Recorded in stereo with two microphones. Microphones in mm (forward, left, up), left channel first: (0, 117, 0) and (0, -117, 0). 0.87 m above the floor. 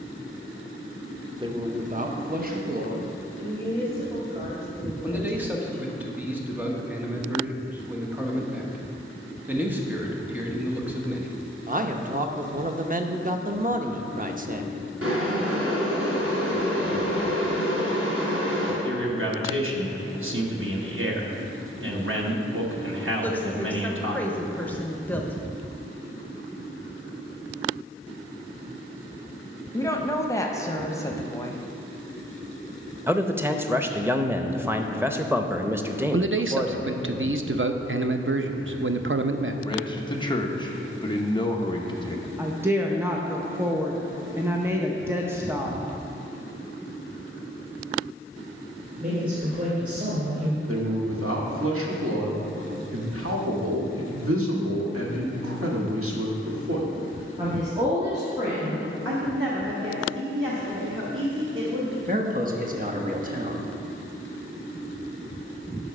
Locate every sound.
1.4 s a man speaking: 20° right (ahead or behind), 0.6 m; by 3.1 s 40° right (ahead or behind), 1.0 m
3.4 s a woman speaking: 25° right (ahead or behind), 2.5 m
5.0 s a man speaking: 10° right (ahead or behind), 1.1 m
11.7 s a man speaking: 35° right (ahead or behind), 0.6 m
15.0 s boiling: 75° right (ahead or behind), 2.5 m
18.8 s a man speaking: 60° right (ahead or behind), 1.1 m
23.2 s a woman speaking: 5° left (ahead or behind), 0.8 m
29.7 s a woman speaking: 15° left (ahead or behind), 0.8 m
33.1 s a man speaking: 10° right (ahead or behind), 0.6 m
36.1 s a man speaking: 60° right (ahead or behind), 0.6 m
39.6 s a man speaking: 20° left (ahead or behind), 0.8 m
42.4 s a woman speaking: 10° right (ahead or behind), 0.6 m
49.0 s a woman speaking: 45° right (ahead or behind), 3 m
50.7 s a man speaking: 70° right (ahead or behind), 1.5 m
57.4 s a woman speaking: 15° right (ahead or behind), 1.7 m
59.0 s a woman speaking: 55° right (ahead or behind), 1.2 m
62.1 s a man speaking: 35° right (ahead or behind), 1.0 m